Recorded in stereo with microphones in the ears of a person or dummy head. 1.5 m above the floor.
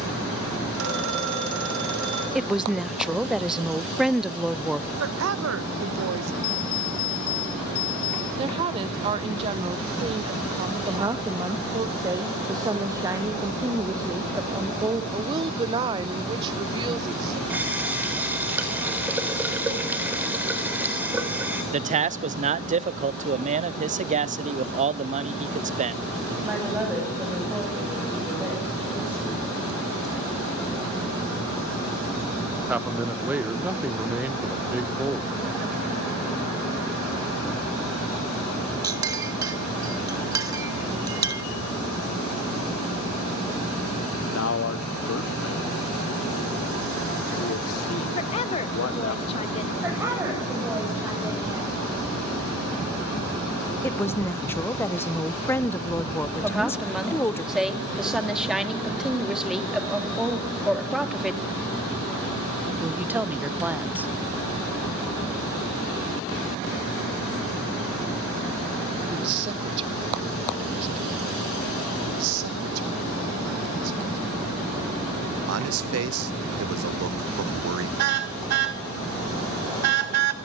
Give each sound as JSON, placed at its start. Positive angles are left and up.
{"t": 0.8, "sound": "a phone ringing", "side_deg": -70, "distance_m": 7.5}
{"t": 2.4, "sound": "a woman speaking", "side_deg": -5, "distance_m": 0.6}
{"t": 5.0, "sound": "a woman speaking", "side_deg": -85, "distance_m": 1.6}
{"t": 6.4, "sound": "an alarm clock", "side_deg": 30, "distance_m": 1.4}
{"t": 8.4, "sound": "a woman speaking", "side_deg": -30, "distance_m": 0.9}
{"t": 10.9, "sound": "a woman speaking", "side_deg": -20, "distance_m": 2.5}
{"t": 15.1, "sound": "a woman speaking", "side_deg": -25, "distance_m": 1.3}
{"t": 17.5, "sound": "a running tap", "side_deg": -10, "distance_m": 4.0}
{"t": 21.7, "sound": "a man speaking", "side_deg": -35, "distance_m": 0.8}
{"t": 26.4, "sound": "a woman speaking", "side_deg": -10, "distance_m": 7.5}
{"t": 32.7, "sound": "a man speaking", "side_deg": -10, "distance_m": 0.9}
{"t": 38.8, "sound": "a clink", "side_deg": -20, "distance_m": 1.3}
{"t": 44.3, "sound": "a man speaking", "side_deg": 80, "distance_m": 1.2}
{"t": 48.1, "sound": "a woman speaking", "side_deg": 35, "distance_m": 1.4}
{"t": 49.8, "sound": "a woman speaking", "side_deg": -10, "distance_m": 9.0}
{"t": 53.8, "sound": "a woman speaking", "side_deg": 15, "distance_m": 0.9}
{"t": 56.4, "sound": "a woman speaking", "side_deg": -5, "distance_m": 3.0}
{"t": 62.8, "sound": "a woman speaking", "side_deg": -10, "distance_m": 0.6}
{"t": 69.1, "sound": "a man speaking", "side_deg": -35, "distance_m": 1.1}
{"t": 72.0, "sound": "a man speaking", "side_deg": -80, "distance_m": 2.5}
{"t": 75.5, "sound": "a man speaking", "side_deg": -70, "distance_m": 0.8}
{"t": 78.0, "sound": "a car horn", "side_deg": -55, "distance_m": 2.5}